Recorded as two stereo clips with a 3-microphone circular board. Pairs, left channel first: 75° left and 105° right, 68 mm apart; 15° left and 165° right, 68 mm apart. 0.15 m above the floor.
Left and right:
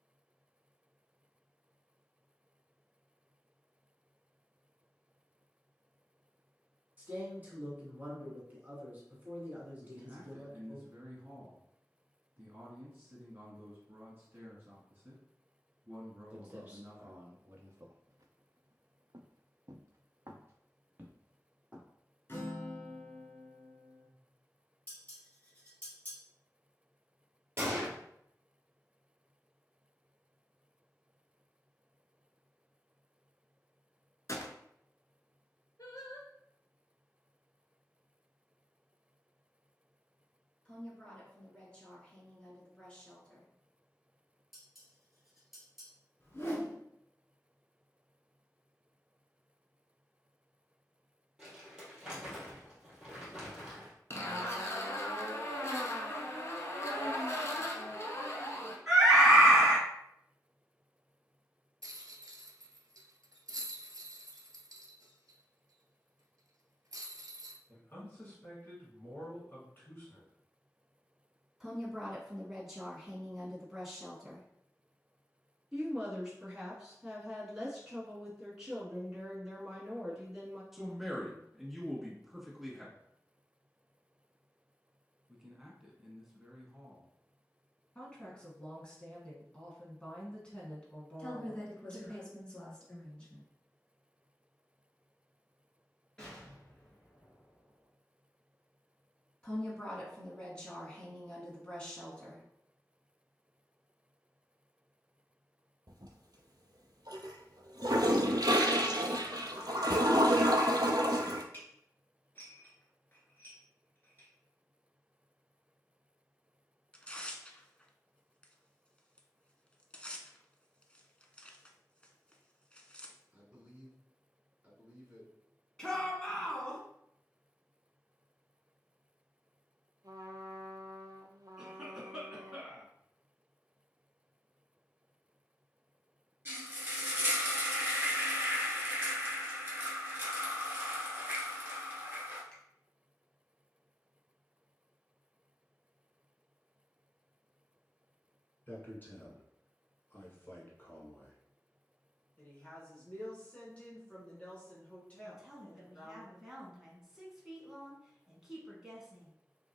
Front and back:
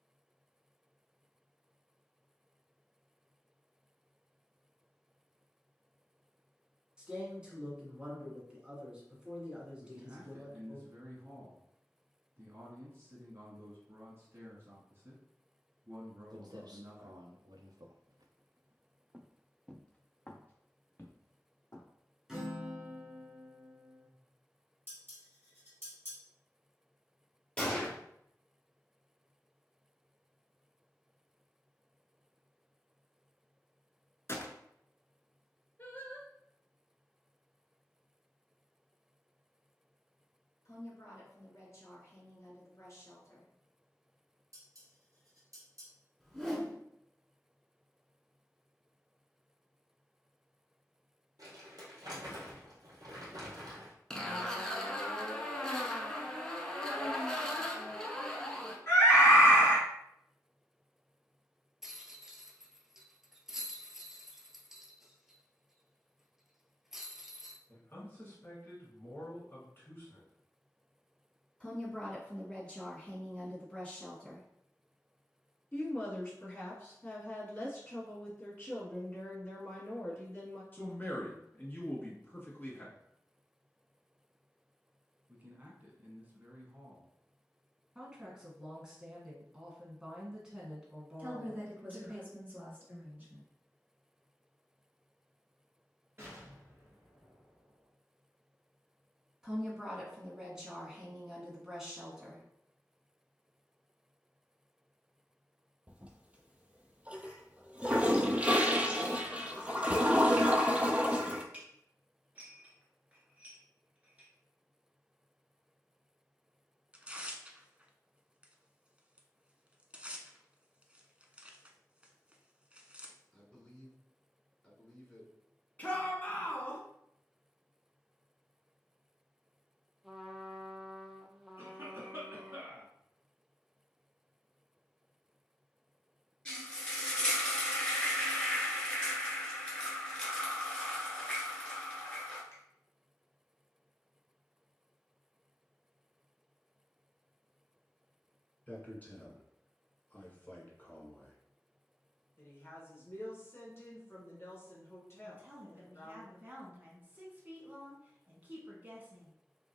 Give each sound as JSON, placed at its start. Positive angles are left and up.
{"t": 7.0, "sound": "a man speaking", "azimuth_deg": -110, "distance_m": 1.6}
{"t": 9.8, "sound": "a man speaking", "azimuth_deg": -140, "distance_m": 1.9}
{"t": 16.3, "sound": "footsteps", "azimuth_deg": -175, "distance_m": 1.7}
{"t": 22.3, "sound": "a guitar", "azimuth_deg": 115, "distance_m": 1.3}
{"t": 24.9, "sound": "dishes clattering", "azimuth_deg": 140, "distance_m": 2.0}
{"t": 27.6, "sound": "a gunshot", "azimuth_deg": -55, "distance_m": 1.3}
{"t": 34.3, "sound": "a gunshot", "azimuth_deg": 55, "distance_m": 0.7}
{"t": 35.8, "sound": "singing", "azimuth_deg": 70, "distance_m": 1.2}
{"t": 40.6, "sound": "a woman speaking", "azimuth_deg": 5, "distance_m": 2.0}
{"t": 44.5, "sound": "dishes clattering", "azimuth_deg": 170, "distance_m": 1.7}
{"t": 46.2, "sound": "a whoosh", "azimuth_deg": 100, "distance_m": 1.3}
{"t": 51.4, "sound": "crumpling", "azimuth_deg": 175, "distance_m": 2.0}
{"t": 54.1, "sound": "a zipper", "azimuth_deg": 95, "distance_m": 0.8}
{"t": 58.9, "sound": "a scream", "azimuth_deg": -20, "distance_m": 2.0}
{"t": 61.8, "sound": "a rattle", "azimuth_deg": -80, "distance_m": 0.5}
{"t": 67.7, "sound": "a man speaking", "azimuth_deg": 40, "distance_m": 1.8}
{"t": 71.6, "sound": "a woman speaking", "azimuth_deg": -20, "distance_m": 1.4}
{"t": 75.7, "sound": "a woman speaking", "azimuth_deg": -20, "distance_m": 2.0}
{"t": 80.7, "sound": "a man speaking", "azimuth_deg": -20, "distance_m": 1.8}
{"t": 85.3, "sound": "a man speaking", "azimuth_deg": 175, "distance_m": 1.1}
{"t": 88.0, "sound": "a woman speaking", "azimuth_deg": 125, "distance_m": 1.3}
{"t": 91.2, "sound": "a woman speaking", "azimuth_deg": 140, "distance_m": 1.6}
{"t": 96.2, "sound": "an explosion", "azimuth_deg": 150, "distance_m": 1.9}
{"t": 99.4, "sound": "a woman speaking", "azimuth_deg": 125, "distance_m": 1.6}
{"t": 105.9, "sound": "a toilet flushing", "azimuth_deg": -95, "distance_m": 0.6}
{"t": 111.5, "sound": "dishes clattering", "azimuth_deg": 130, "distance_m": 1.4}
{"t": 116.9, "sound": "tearing paper", "azimuth_deg": 135, "distance_m": 0.6}
{"t": 123.3, "sound": "a man speaking", "azimuth_deg": -50, "distance_m": 2.0}
{"t": 125.8, "sound": "a shout", "azimuth_deg": 15, "distance_m": 1.1}
{"t": 130.0, "sound": "a trumpet", "azimuth_deg": -80, "distance_m": 0.6}
{"t": 131.6, "sound": "a cough", "azimuth_deg": 180, "distance_m": 1.7}
{"t": 136.4, "sound": "frying", "azimuth_deg": -55, "distance_m": 1.6}
{"t": 142.5, "sound": "a finger snap", "azimuth_deg": 5, "distance_m": 1.2}
{"t": 148.7, "sound": "a man speaking", "azimuth_deg": 55, "distance_m": 1.6}
{"t": 152.4, "sound": "a woman speaking", "azimuth_deg": 20, "distance_m": 1.8}
{"t": 155.2, "sound": "a woman speaking", "azimuth_deg": 180, "distance_m": 1.1}